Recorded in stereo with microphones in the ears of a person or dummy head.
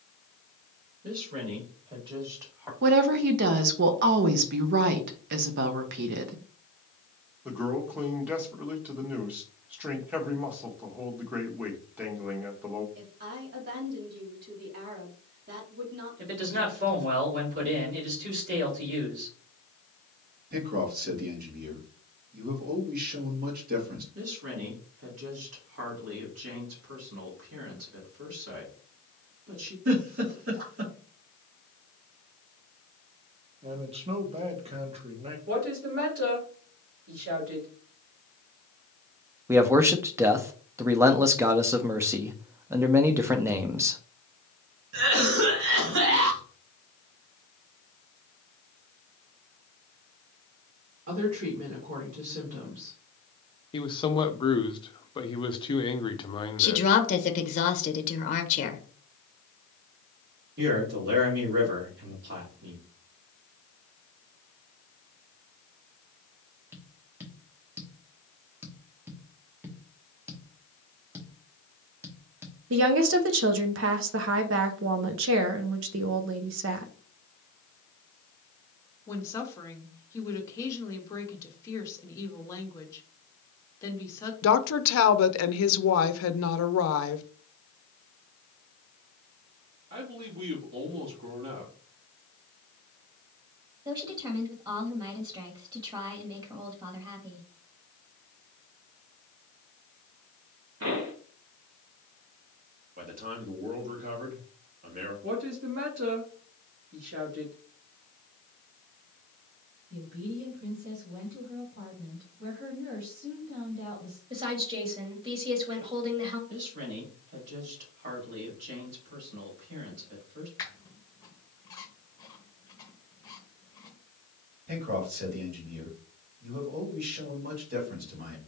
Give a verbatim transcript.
Miss Rennie had just... Whatever he does will always be right, Isabel repeated. The girl, clinging desperately to the noose, strained every muscle to hold the great weight dangling at the low... If I abandoned you to the Arab, that would not... If it does not foam well when put in, it is too stale to use. Pycroft, said the engineer, you have always shown much deference. Miss Rennie had judged hardly of Jane's personal appearance at first sight, but she... And it's no bad country, mate. What is the matter? He shouted. We have worshipped Death, the relentless goddess of mercy, under many different names. Other treatment according to symptoms. He was somewhat bruised, but he was too angry to mind She that. dropped as if exhausted into her armchair. Here, the Laramie River and the Platte meet. The youngest of the children passed the high-backed walnut chair in which the old lady sat. When suffering, he would occasionally break into fierce and evil language, then be suddenly... Doctor Talbot and his wife had not arrived. I believe we have almost grown up. So she determined with all her might and strength to try and make her old father happy. By the time the world recovered, America... What is the matter? He shouted. The obedient princess went to her apartment, where her nurse soon found out was... Besides Jason, Theseus went holding the helm... Miss Rennie had judged hardly of Jane's personal appearance at first. Pycroft, said the engineer, you have always shown much deference to my...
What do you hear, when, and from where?
1.0 s a woman speaking: 50° right (ahead or behind), 1.8 m; by 2.7 s 10° right (ahead or behind), 1.7 m
2.8 s a woman speaking: 55° right (ahead or behind), 0.7 m
7.5 s a man speaking: 10° right (ahead or behind), 1.1 m
12.9 s a woman speaking: 55° right (ahead or behind), 2.5 m
16.2 s a man speaking: 60° right (ahead or behind), 3.5 m
20.5 s a man speaking: 55° right (ahead or behind), 1.8 m
24.1 s a woman speaking: 80° right, 2 m
29.9 s a giggle: 75° right (ahead or behind), 2.5 m
33.6 s a man speaking: 30° right (ahead or behind), 1.0 m
35.5 s a woman speaking: 75° right (ahead or behind), 3 m
39.5 s a man speaking: 15° right (ahead or behind), 0.5 m
44.9 s a cough: 70° right (ahead or behind), 1.8 m
51.1 s a woman speaking: 60° right (ahead or behind), 2.0 m
53.7 s a man speaking: 20° left (ahead or behind), 0.6 m
56.6 s a woman speaking: 45° left (ahead or behind), 0.8 m
60.6 s a man speaking: 55° right (ahead or behind), 2.5 m
66.7 s tapping: 10° right (ahead or behind), 0.8 m
72.7 s a woman speaking: 70° right (ahead or behind), 0.6 m
79.1 s a woman speaking: 20° left (ahead or behind), 1.1 m
84.4 s a woman speaking: 80° left, 0.6 m
89.9 s a man speaking: 60° right (ahead or behind), 2.5 m
93.8 s a woman speaking: 20° right (ahead or behind), 1.7 m
100.8 s a pop: 80° right, 2.5 m
103.0 s a man speaking: 45° right (ahead or behind), 1.4 m
105.2 s a woman speaking: 65° right (ahead or behind), 1.6 m
109.9 s a woman speaking: 60° right (ahead or behind), 2.5 m
114.3 s a woman speaking: 25° right (ahead or behind), 1.8 m
116.5 s a woman speaking: 55° right (ahead or behind), 3 m
120.6 s a squeak: 20° left (ahead or behind), 0.9 m
124.7 s a man speaking: 50° right (ahead or behind), 2.0 m